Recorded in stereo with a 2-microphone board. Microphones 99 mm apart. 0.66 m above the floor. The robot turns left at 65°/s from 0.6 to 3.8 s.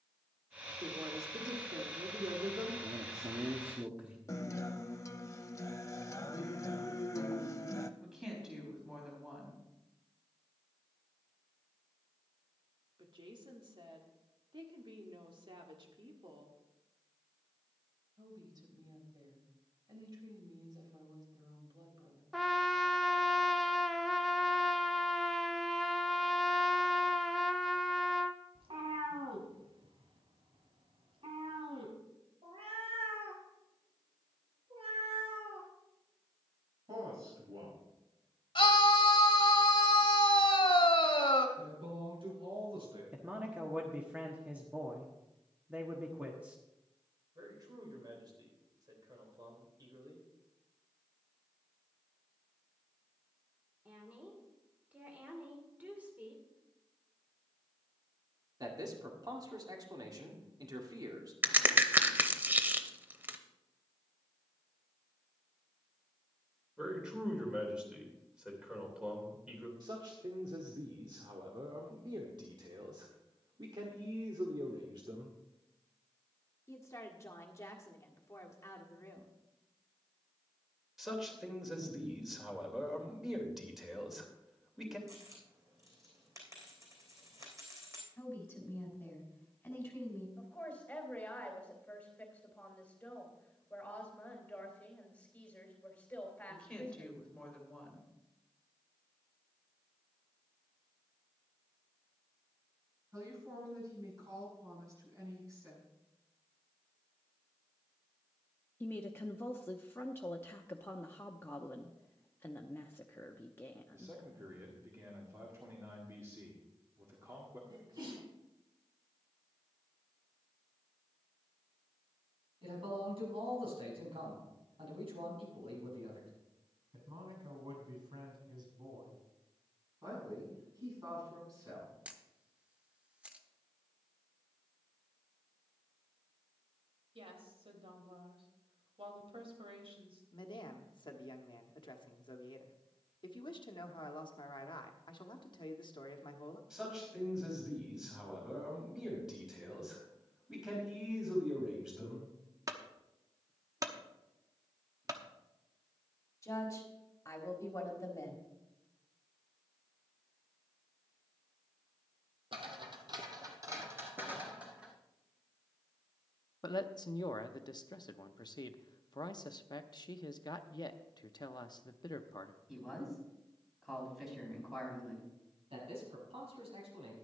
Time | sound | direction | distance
0.8 | a woman speaking | 15° right | 1.4 m
2.8 | a man speaking | 100° right | 1.0 m
4.3 | a guitar | 35° left (ahead or behind) | 0.6 m
8.0 | a woman speaking | 5° right (ahead or behind) | 3.5 m
13.0 | a woman speaking | 55° right (ahead or behind) | 1.7 m
18.2 | a woman speaking | 45° right (ahead or behind) | 3.5 m
22.3 | a trumpet | centre (ahead or behind) | 0.6 m
28.6 | a cat meowing | 70° right (ahead or behind) | 1.9 m
32.4 | a cat meowing | 80° right | 2.5 m
36.9 | a man speaking | 70° right (ahead or behind) | 4 m
38.5 | a scream | 55° left (ahead or behind) | 1.3 m
41.6 | a man speaking | 60° right (ahead or behind) | 6 m
43.1 | a man speaking | 15° right (ahead or behind) | 1.2 m
47.4 | a man speaking | 45° right (ahead or behind) | 3.5 m
53.9 | a woman speaking | 15° right (ahead or behind) | 2.5 m
58.6 | a man speaking | 40° right (ahead or behind) | 2 m
61.4 | a crack | 20° right (ahead or behind) | 0.7 m
66.8 | a man speaking | 10° right (ahead or behind) | 3 m
69.8 | a man speaking | 50° right (ahead or behind) | 1.3 m
76.7 | a woman speaking | 30° left (ahead or behind) | 1.6 m
81.0 | a man speaking | 5° right (ahead or behind) | 2.5 m
85.1 | a dropped coin | 35° right (ahead or behind) | 3.5 m
88.2 | a woman speaking | 15° left (ahead or behind) | 3.5 m
90.4 | a woman speaking | 15° left (ahead or behind) | 3 m
96.5 | a woman speaking | 10° left (ahead or behind) | 3 m
103.1 | a woman speaking | 35° right (ahead or behind) | 6.5 m
108.8 | a woman speaking | 20° left (ahead or behind) | 0.7 m
113.9 | a man speaking | 30° right (ahead or behind) | 1.8 m
117.7 | a sneeze | 45° right (ahead or behind) | 4.5 m
122.6 | a man speaking | 65° right (ahead or behind) | 6 m
126.9 | a man speaking | 50° right (ahead or behind) | 5 m
130.0 | a man speaking | 40° right (ahead or behind) | 7 m
132.1 | a camera shutter | 10° right (ahead or behind) | 0.9 m
137.2 | a woman speaking | 70° right (ahead or behind) | 2.5 m
140.3 | a man speaking | 50° left (ahead or behind) | 1.1 m
146.7 | a man speaking | 5° right (ahead or behind) | 4.5 m
152.7 | a clunk | 40° right (ahead or behind) | 0.9 m
156.4 | a woman speaking | 35° left (ahead or behind) | 1.9 m
162.5 | footsteps | 65° right (ahead or behind) | 1.5 m
166.6 | a man speaking | 45° left (ahead or behind) | 0.6 m
172.7 | a man speaking | centre (ahead or behind) | 4 m
175.7 | a man speaking | 80° right | 5 m